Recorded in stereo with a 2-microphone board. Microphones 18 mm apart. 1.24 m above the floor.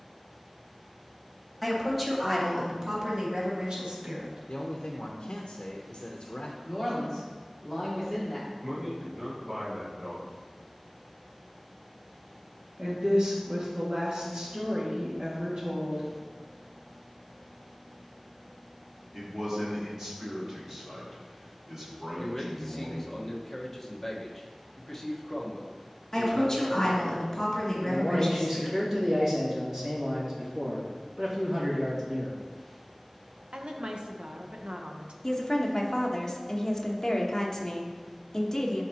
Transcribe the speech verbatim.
I approach your idol in a properly reverential spirit. The only thing one can't say is that it's right. New Orleans, lying within that. Monique, don't buy that dog. And this was the last story he ever told. It was an inspiriting sight. This bright We're ready to seize on new carriages and baggage. You perceive Cromwell. I approach your idol in a properly reverential spirit. She secured to the ice edge on the same line as before, but a few hundred yards nearer. I lit my cigar, but not on it. He is a friend of my father's, and he has been very kind to me. Indeed, he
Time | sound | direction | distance
1.6 | a woman speaking | centre (ahead or behind) | 1.9 m
4.5 | a man speaking | 60° left (ahead or behind) | 0.7 m
6.6 | a man speaking | centre (ahead or behind) | 3.5 m
8.6 | a man speaking | 35° right (ahead or behind) | 1.6 m
12.8 | a woman speaking | 75° right (ahead or behind) | 1.9 m
19.1 | a man speaking | 25° right (ahead or behind) | 3.5 m
22.2 | a man speaking | 10° left (ahead or behind) | 1.2 m
26.1 | a woman speaking | 30° left (ahead or behind) | 3 m
27.8 | a man speaking | 25° right (ahead or behind) | 2 m
33.5 | a woman speaking | 80° right | 0.9 m
35.2 | a woman speaking | 25° left (ahead or behind) | 1.1 m